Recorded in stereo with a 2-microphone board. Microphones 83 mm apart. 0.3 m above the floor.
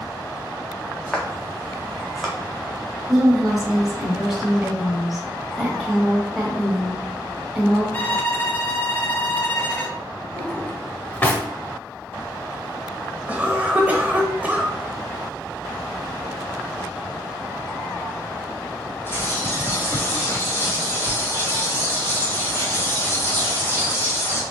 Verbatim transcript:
Little houses and bursting wigwams, fat cattle, fat women, and all.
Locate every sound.
1.1 s footsteps: 10° left (ahead or behind), 1.9 m; by 2.4 s 5° right (ahead or behind), 1.3 m
3.1 s a woman speaking: 5° right (ahead or behind), 1.3 m
7.9 s a violin: 25° left (ahead or behind), 1.4 m
10.3 s a drawer: 25° left (ahead or behind), 0.8 m
13.3 s a cough: 20° right (ahead or behind), 0.9 m
19.1 s a bird: 25° left (ahead or behind), 2.5 m